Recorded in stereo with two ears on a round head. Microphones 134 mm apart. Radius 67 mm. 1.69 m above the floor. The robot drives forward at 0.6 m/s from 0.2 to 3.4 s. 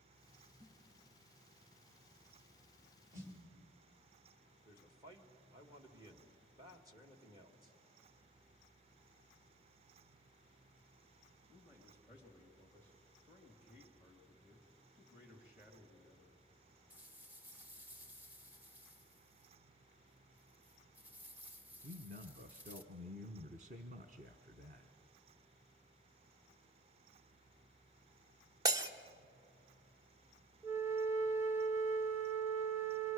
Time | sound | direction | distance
0.6 | a snare drum | 75° right (ahead or behind) | 6.5 m
3.1 | a snare drum | 20° right (ahead or behind) | 3.5 m
4.7 | a man speaking | 25° right (ahead or behind) | 2 m
11.5 | a man speaking | 10° right (ahead or behind) | 2.5 m
16.9 | a rattle | 10° right (ahead or behind) | 1.2 m
21.8 | a man speaking | 55° right (ahead or behind) | 1.0 m
28.6 | breaking glass | 25° right (ahead or behind) | 1.1 m
30.6 | a flute | 15° right (ahead or behind) | 1.0 m